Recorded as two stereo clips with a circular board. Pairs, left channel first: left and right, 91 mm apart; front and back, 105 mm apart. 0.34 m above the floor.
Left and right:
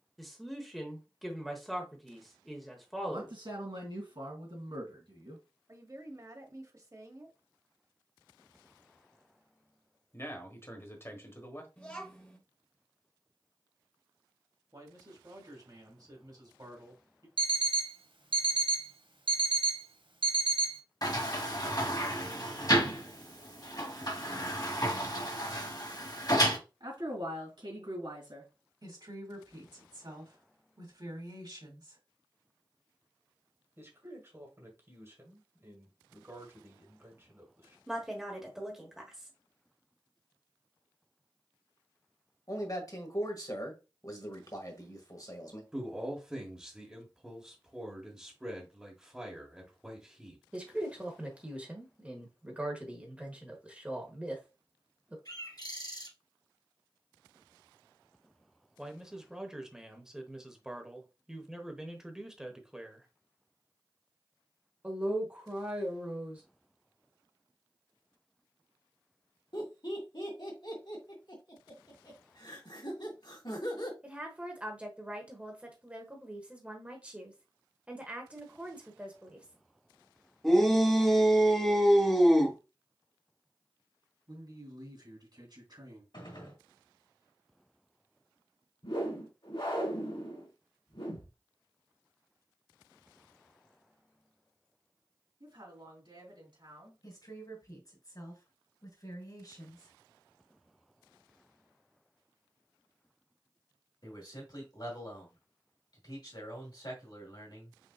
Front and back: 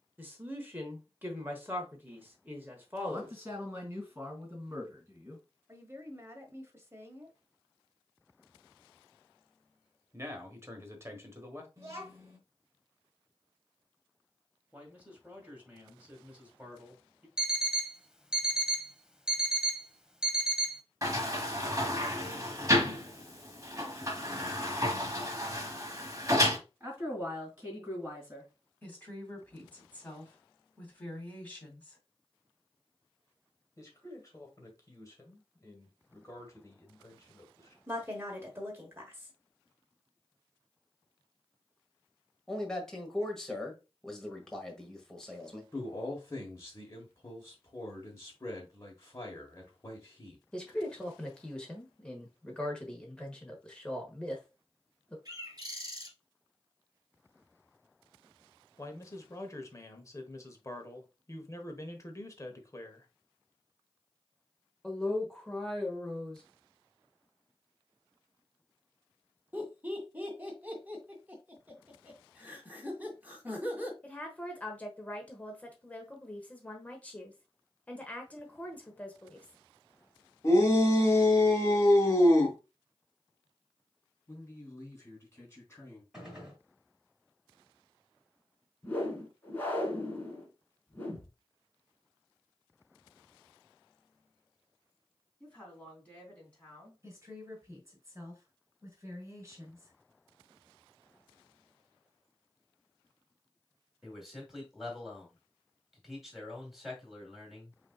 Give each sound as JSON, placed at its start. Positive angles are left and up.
{"t": 0.2, "sound": "a man speaking", "azimuth_deg": 175, "distance_m": 0.9}
{"t": 3.1, "sound": "a man speaking", "azimuth_deg": -110, "distance_m": 2.5}
{"t": 5.7, "sound": "a woman speaking", "azimuth_deg": -125, "distance_m": 1.2}
{"t": 10.1, "sound": "a man speaking", "azimuth_deg": 130, "distance_m": 1.3}
{"t": 11.8, "sound": "a child speaking", "azimuth_deg": 150, "distance_m": 0.8}
{"t": 14.7, "sound": "a man speaking", "azimuth_deg": -110, "distance_m": 2.0}
{"t": 17.4, "sound": "an alarm clock", "azimuth_deg": -95, "distance_m": 0.6}
{"t": 21.0, "sound": "a sliding door", "azimuth_deg": 130, "distance_m": 1.0}
{"t": 26.8, "sound": "a woman speaking", "azimuth_deg": -105, "distance_m": 2.5}
{"t": 28.8, "sound": "a woman speaking", "azimuth_deg": -70, "distance_m": 2.5}
{"t": 33.8, "sound": "a man speaking", "azimuth_deg": -45, "distance_m": 1.8}
{"t": 37.9, "sound": "a woman speaking", "azimuth_deg": -165, "distance_m": 1.3}
{"t": 42.5, "sound": "a man speaking", "azimuth_deg": 80, "distance_m": 1.5}
{"t": 45.7, "sound": "a man speaking", "azimuth_deg": -20, "distance_m": 1.4}
{"t": 50.5, "sound": "a man speaking", "azimuth_deg": -55, "distance_m": 1.4}
{"t": 55.2, "sound": "a bird", "azimuth_deg": 130, "distance_m": 1.0}
{"t": 58.8, "sound": "a man speaking", "azimuth_deg": -10, "distance_m": 0.9}
{"t": 64.8, "sound": "a woman speaking", "azimuth_deg": -70, "distance_m": 1.1}
{"t": 69.5, "sound": "laughter", "azimuth_deg": 110, "distance_m": 1.9}
{"t": 74.0, "sound": "a woman speaking", "azimuth_deg": -40, "distance_m": 1.0}
{"t": 80.4, "sound": "a shout", "azimuth_deg": 5, "distance_m": 1.4}
{"t": 84.3, "sound": "a man speaking", "azimuth_deg": -65, "distance_m": 3.0}
{"t": 86.1, "sound": "a gunshot", "azimuth_deg": 100, "distance_m": 2.0}
{"t": 88.8, "sound": "a whoosh", "azimuth_deg": 70, "distance_m": 1.6}
{"t": 95.4, "sound": "a woman speaking", "azimuth_deg": -75, "distance_m": 2.5}
{"t": 97.0, "sound": "a woman speaking", "azimuth_deg": 125, "distance_m": 2.5}
{"t": 104.0, "sound": "a man speaking", "azimuth_deg": 95, "distance_m": 2.5}